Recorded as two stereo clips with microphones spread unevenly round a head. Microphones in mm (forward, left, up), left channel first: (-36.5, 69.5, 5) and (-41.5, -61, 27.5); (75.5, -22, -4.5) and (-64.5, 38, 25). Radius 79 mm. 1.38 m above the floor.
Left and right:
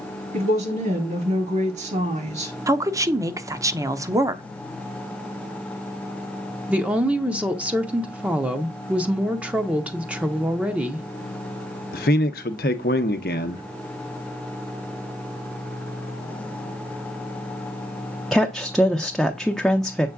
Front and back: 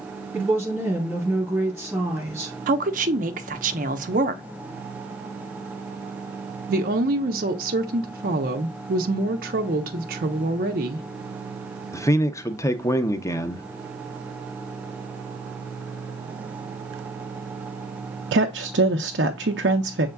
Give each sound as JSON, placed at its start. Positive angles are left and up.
{"t": 0.3, "sound": "a woman speaking", "azimuth_deg": -125, "distance_m": 3.0}
{"t": 2.7, "sound": "a woman speaking", "azimuth_deg": -160, "distance_m": 0.7}
{"t": 6.7, "sound": "a woman speaking", "azimuth_deg": -170, "distance_m": 0.7}
{"t": 11.9, "sound": "a man speaking", "azimuth_deg": 55, "distance_m": 0.5}
{"t": 18.3, "sound": "a woman speaking", "azimuth_deg": 180, "distance_m": 0.5}